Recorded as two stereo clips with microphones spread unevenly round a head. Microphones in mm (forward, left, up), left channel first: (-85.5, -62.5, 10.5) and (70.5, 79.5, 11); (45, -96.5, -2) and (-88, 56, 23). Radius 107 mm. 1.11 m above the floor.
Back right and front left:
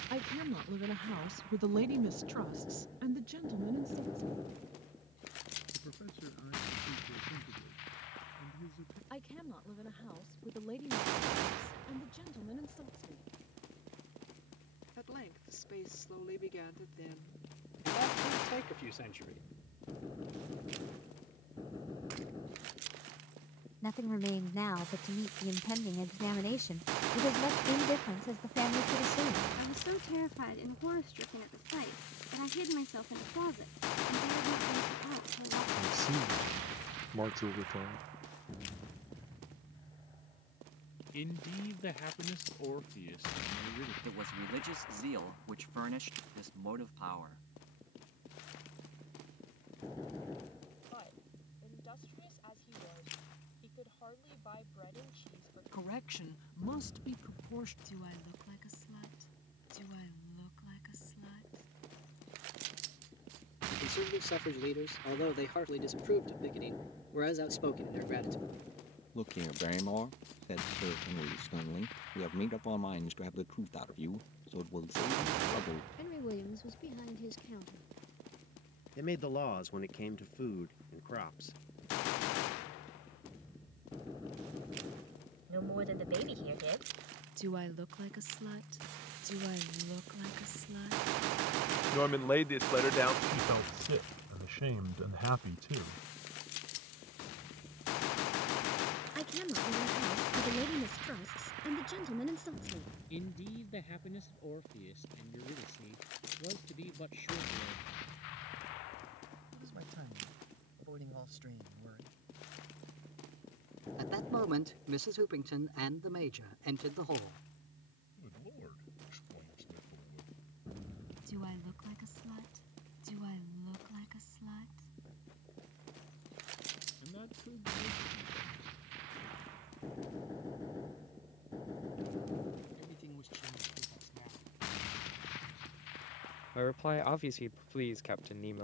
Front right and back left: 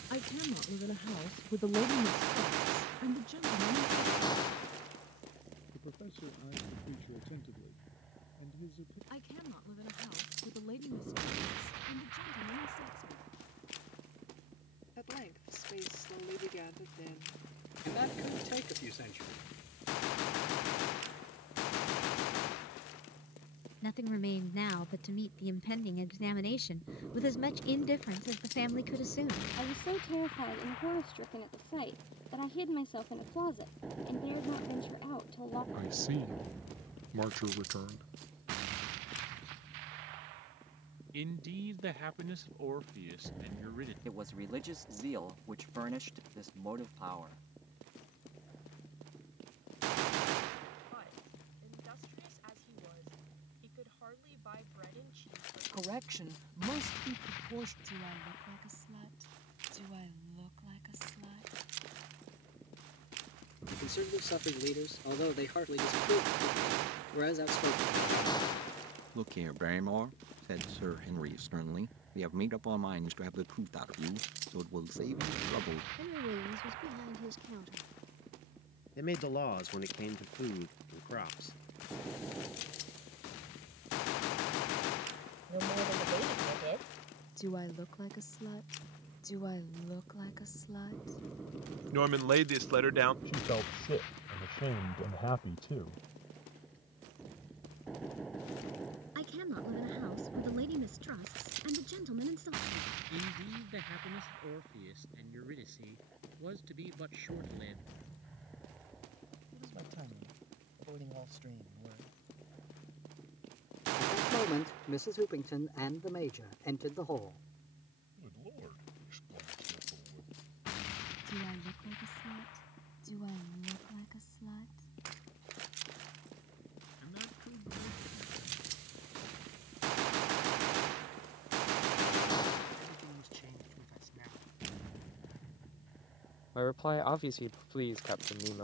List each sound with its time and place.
0.1 s a woman speaking: 10° right; by 4.5 s 110° left
5.7 s a man speaking: 110° right
9.1 s a woman speaking: 50° right
15.0 s a woman speaking: 100° right
17.8 s a man speaking: 85° right
23.8 s a woman speaking: 65° right
29.6 s a woman speaking: 115° right
35.7 s a man speaking: 115° left
41.1 s a man speaking: 170° left
44.0 s a man speaking: 55° left
50.9 s a woman speaking: 155° left
55.7 s a man speaking: 155° right
57.8 s a woman speaking: 170° right
63.7 s a man speaking: 90° right
69.1 s a man speaking: 160° left
76.0 s a woman speaking: 170° left
79.0 s a man speaking: 90° right
85.5 s a woman speaking: 70° left
87.4 s a woman speaking: 20° left
91.9 s a man speaking: 140° left
93.2 s a man speaking: 20° left
99.2 s a woman speaking: 130° left
103.1 s a man speaking: 160° left
109.5 s a man speaking: 75° left
114.0 s a man speaking: 30° left
118.2 s a man speaking: straight behind
121.2 s a woman speaking: 25° left
127.0 s a man speaking: 70° right
132.8 s a man speaking: 160° left
136.6 s a man speaking: 100° right